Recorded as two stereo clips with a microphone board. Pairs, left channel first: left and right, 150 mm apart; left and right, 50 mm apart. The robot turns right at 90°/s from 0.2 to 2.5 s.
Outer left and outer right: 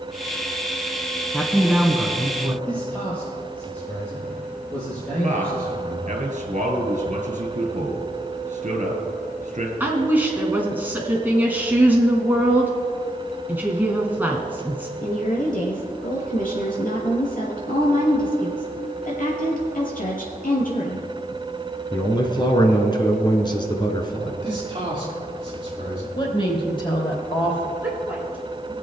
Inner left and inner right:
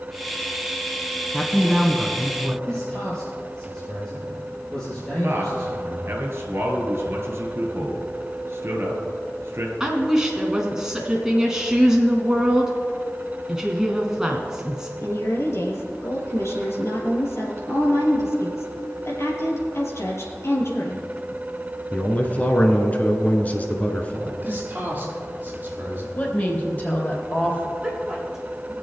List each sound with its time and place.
1.3 s a man speaking: centre (ahead or behind), 1.4 m; by 2.5 s 20° right (ahead or behind), 1.4 m
2.6 s a man speaking: 15° left (ahead or behind), 3 m
5.2 s a man speaking: 50° right (ahead or behind), 2.0 m
9.8 s a woman speaking: 10° right (ahead or behind), 1.1 m
15.0 s a woman speaking: 60° left (ahead or behind), 3 m
21.9 s a man speaking: 30° left (ahead or behind), 1.3 m
24.4 s a man speaking: 35° right (ahead or behind), 4 m
26.1 s a woman speaking: 30° left (ahead or behind), 3 m
27.8 s a woman speaking: 15° right (ahead or behind), 3.5 m